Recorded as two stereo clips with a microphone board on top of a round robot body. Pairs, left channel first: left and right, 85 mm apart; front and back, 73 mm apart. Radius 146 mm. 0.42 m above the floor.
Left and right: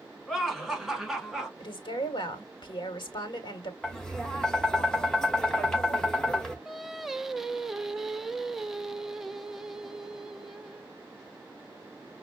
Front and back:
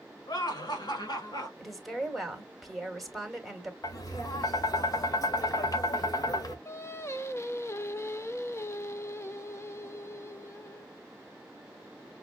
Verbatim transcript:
It is very well, Pierre responded, and the...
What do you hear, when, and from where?
0.3 s laughter: 5° left, 3 m; by 1.5 s 5° right, 2.5 m
1.6 s a woman speaking: 90° left, 2.0 m
3.8 s tapping: 10° left, 1.6 m
6.7 s singing: 5° right, 0.9 m